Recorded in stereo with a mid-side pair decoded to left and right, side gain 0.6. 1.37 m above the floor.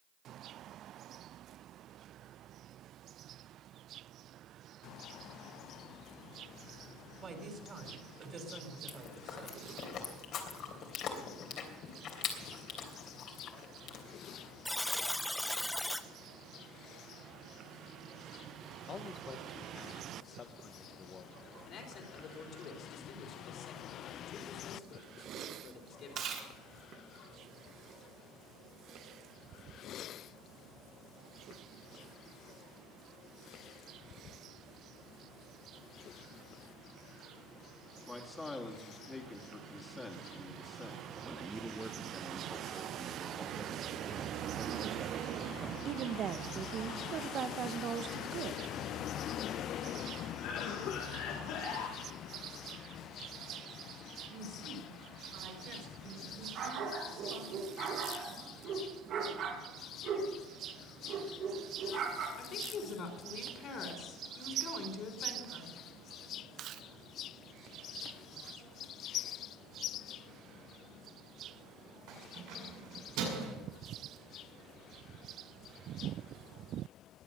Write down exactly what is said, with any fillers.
By this time, the sun was about to set. Always wait subsequently to the war. An accent on the Portuguese distinguished the second when it was given. My silence was taken for consent from the dissent. I need a word from Even then, would be twenty-five thousand dollars to good. I think he was about to leave Paris. He was going to his banker.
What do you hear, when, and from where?
7.2 s a woman speaking: 35° right, 3.5 m
8.9 s chewing: 60° left, 3 m
14.7 s a buzzer: 5° left, 0.9 m
18.9 s a man speaking: 40° left, 1.5 m
21.6 s a man speaking: 55° left, 4 m
26.1 s chewing: 55° right, 3.5 m
38.1 s a man speaking: 15° left, 2.5 m
41.2 s a man speaking: 15° right, 1.7 m
45.9 s a woman speaking: 50° right, 1.0 m
50.4 s a cough: 70° left, 2.0 m
54.3 s a woman speaking: 65° right, 7 m
56.5 s a dog barking: 60° right, 4 m
62.4 s a woman speaking: 50° left, 4.5 m
66.6 s chewing: 60° right, 0.9 m
72.1 s keys jangling: 70° right, 7.5 m